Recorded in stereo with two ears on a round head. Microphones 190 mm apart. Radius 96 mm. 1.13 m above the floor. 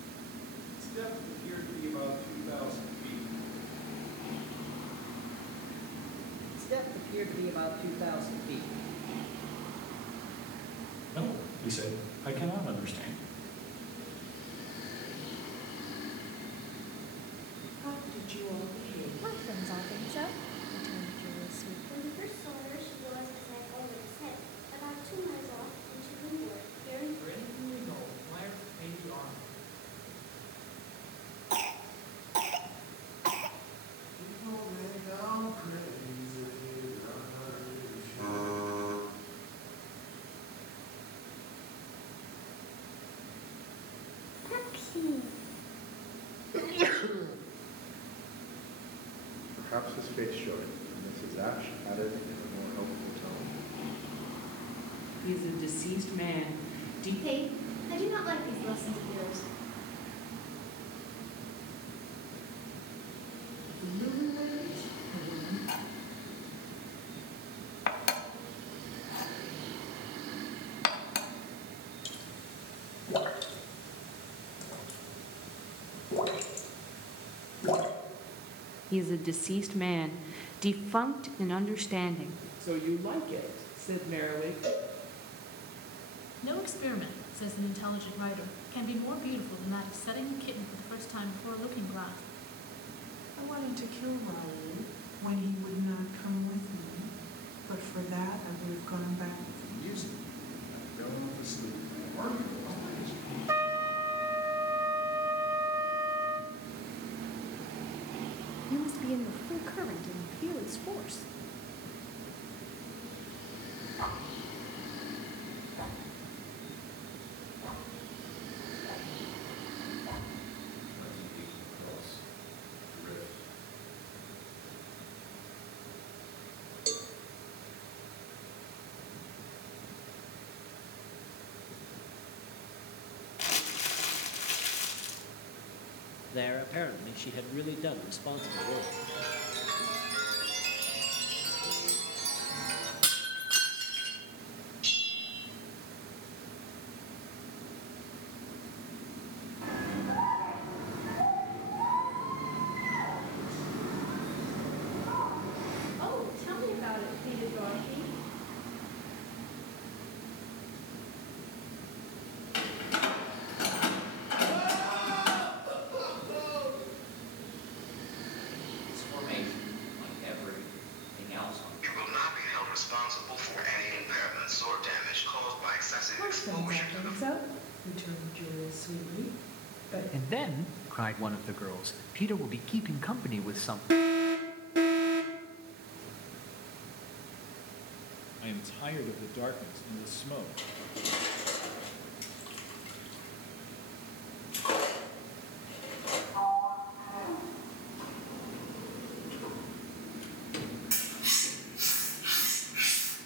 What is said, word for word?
Its depth appeared to be about two thousand feet. Its depth appeared to be about two thousand feet. No, he said, I cannot understand. How did you all behave? My friends all think so, returned Julia sweetly. When we first saw her, she was, as I have already said, about two miles off into the wood. Caring for anything we know, Myers made the arm. People may go crazy. Perhaps his face showed it, and Missus Ashe added in a more hopeful tone. He is a deceased man. Do you... Hey, I do not like these lessons of yours. He is a deceased man, defunct in understanding. So you like it, said Merriwig. No experiment, says an intelligent writer, can be more beautiful than that of setting a kitten for the first time before a looking glass. I wanted to kill Raoul when he would not come with me, but for that I would have gone back with the music. I don't want to sleep. You must be in the full current and feel its force. There, apparently, she had really done responsible work. Oh, tell me about it, pleaded Dorothy. Returned Julia sweetly. But and then, cried one of the girls, Peter will be keeping company with some... I am tired of the darkness and the smoke.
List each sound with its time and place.
0.7 s a man speaking: 45° right (ahead or behind), 5.5 m
6.5 s a man speaking: 50° right (ahead or behind), 0.9 m
11.1 s a man speaking: 10° right (ahead or behind), 3 m
17.8 s a woman speaking: 5° right (ahead or behind), 2.5 m
19.2 s a woman speaking: 15° right (ahead or behind), 0.7 m
21.9 s a woman speaking: 30° right (ahead or behind), 2.5 m
27.2 s a man speaking: 60° right (ahead or behind), 3.5 m
31.5 s a cough: 35° right (ahead or behind), 0.7 m
34.2 s singing: 45° right (ahead or behind), 6 m
38.2 s typing on a keyboard: 60° right (ahead or behind), 3 m
44.4 s a child speaking: 25° left (ahead or behind), 0.5 m
46.5 s a sneeze: 40° right (ahead or behind), 0.8 m
49.6 s a man speaking: 35° right (ahead or behind), 1.2 m
55.2 s a woman speaking: 40° left (ahead or behind), 1.9 m
57.2 s a woman speaking: 20° right (ahead or behind), 4.5 m
63.7 s a woman speaking: 65° right (ahead or behind), 1.1 m
65.7 s cutlery clinking: 45° left (ahead or behind), 0.8 m
72.0 s a pop: 25° left (ahead or behind), 1.4 m
78.9 s a woman speaking: 5° right (ahead or behind), 0.5 m
82.6 s a woman speaking: 40° right (ahead or behind), 0.8 m
84.6 s a cowbell: 55° right (ahead or behind), 5 m
86.4 s a woman speaking: 75° left (ahead or behind), 1.1 m
93.4 s a woman speaking: 70° right (ahead or behind), 1.5 m
99.4 s a man speaking: 60° left (ahead or behind), 1.5 m
101.9 s a man speaking: 35° right (ahead or behind), 5.5 m
103.5 s a trumpet: 15° right (ahead or behind), 0.5 m
108.7 s a woman speaking: centre (ahead or behind), 0.8 m
114.0 s a whoosh: 60° right (ahead or behind), 3 m
120.9 s a man speaking: 75° right (ahead or behind), 3.5 m
126.9 s a cowbell: 40° right (ahead or behind), 0.9 m
133.4 s crumpling: 35° left (ahead or behind), 0.9 m
136.3 s a man speaking: 45° left (ahead or behind), 0.6 m
138.4 s a chime: 30° right (ahead or behind), 1.2 m
143.0 s breaking glass: 25° right (ahead or behind), 2.5 m
144.8 s a bell: 30° right (ahead or behind), 3.5 m
149.6 s a scream: 80° right, 3 m
156.0 s a woman speaking: 50° right (ahead or behind), 1.4 m
162.5 s a door slam: 80° left, 1.1 m
164.4 s crying: 75° right (ahead or behind), 4.5 m
168.9 s a man speaking: 45° right (ahead or behind), 5 m
171.8 s a man speaking: 45° right (ahead or behind), 2.5 m
176.2 s a woman speaking: 10° left (ahead or behind), 1.7 m
180.1 s a man speaking: 5° left (ahead or behind), 0.5 m
183.9 s an alarm: 60° right (ahead or behind), 2.5 m
188.4 s a man speaking: 35° left (ahead or behind), 0.7 m
190.6 s cutlery clinking: 25° left (ahead or behind), 0.8 m
196.3 s a sliding door: 40° left (ahead or behind), 1.4 m
200.9 s a bird: 15° right (ahead or behind), 2 m